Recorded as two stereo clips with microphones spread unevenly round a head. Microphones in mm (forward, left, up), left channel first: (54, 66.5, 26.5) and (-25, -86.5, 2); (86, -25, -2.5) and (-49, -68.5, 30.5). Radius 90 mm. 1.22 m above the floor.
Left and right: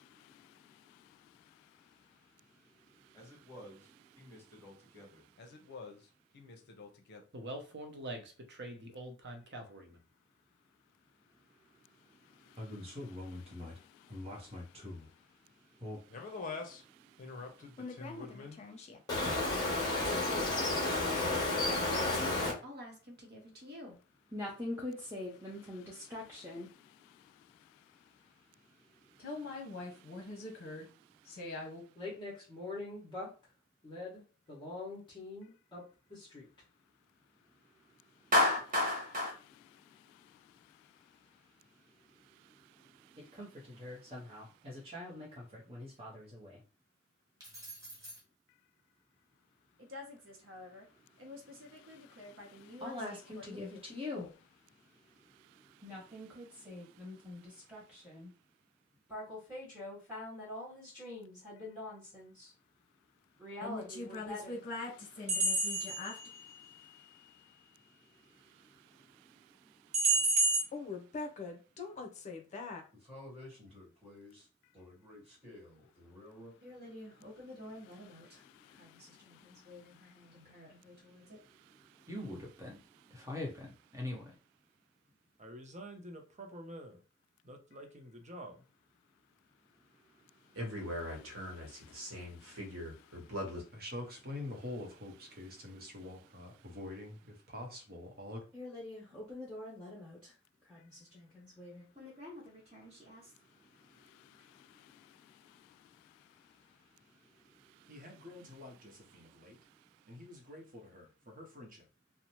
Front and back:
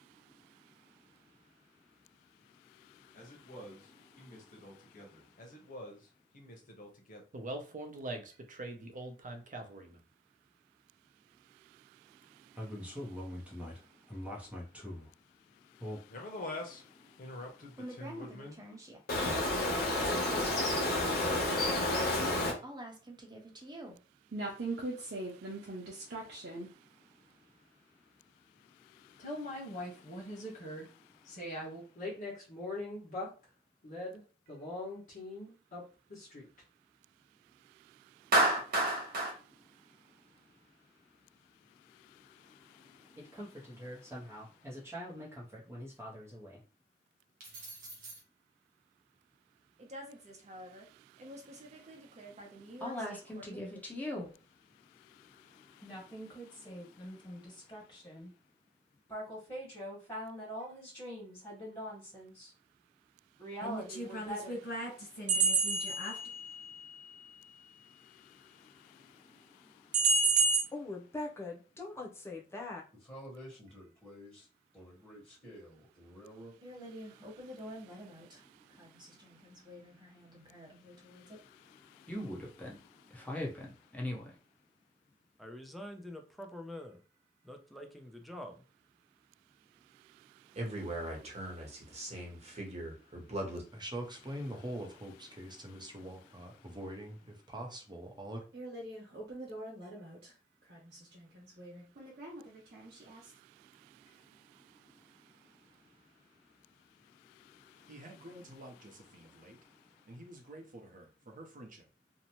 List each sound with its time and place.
3.1 s a man speaking: 15° right, 1.3 m
5.4 s a man speaking: 35° left, 0.7 m
7.3 s a man speaking: 125° right, 0.6 m
12.6 s a man speaking: 75° right, 0.8 m
16.1 s a man speaking: 20° left, 0.8 m
17.8 s a woman speaking: 120° left, 0.5 m
19.1 s a bird: 5° left, 0.9 m
22.6 s a woman speaking: 100° right, 0.9 m
24.3 s a woman speaking: 170° left, 0.5 m
29.2 s a woman speaking: 30° left, 0.9 m
31.9 s a woman speaking: 5° right, 1.0 m
38.3 s a clap: 165° right, 0.9 m
43.2 s a man speaking: 85° right, 0.7 m
47.4 s keys jangling: 170° left, 0.9 m
49.8 s a woman speaking: 120° right, 0.8 m
52.8 s a woman speaking: 60° right, 0.9 m
55.8 s a woman speaking: 35° right, 1.6 m
59.1 s a woman speaking: 50° right, 1.5 m
63.6 s a woman speaking: 20° left, 1.4 m
65.3 s a bell: 165° right, 0.8 m
70.7 s a woman speaking: 45° left, 0.6 m
72.9 s a man speaking: 50° right, 1.4 m
76.6 s a woman speaking: 100° right, 1.2 m
82.1 s a man speaking: 55° right, 1.0 m
85.4 s a man speaking: 70° right, 0.6 m
90.5 s a man speaking: 120° right, 1.1 m
93.7 s a man speaking: 95° right, 0.8 m
98.5 s a woman speaking: 165° left, 0.8 m
102.0 s a woman speaking: 160° right, 0.8 m
107.9 s a man speaking: 135° right, 0.8 m